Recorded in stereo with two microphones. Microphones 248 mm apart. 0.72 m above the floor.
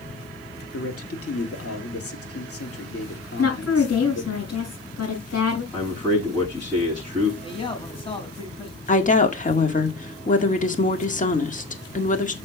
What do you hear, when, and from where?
0.7 s a man speaking: 65° left (ahead or behind), 2 m
3.4 s a woman speaking: 80° left, 7 m
5.7 s a man speaking: 15° left (ahead or behind), 5.5 m
7.4 s a man speaking: 20° left (ahead or behind), 5 m
8.9 s a woman speaking: 30° left (ahead or behind), 1.8 m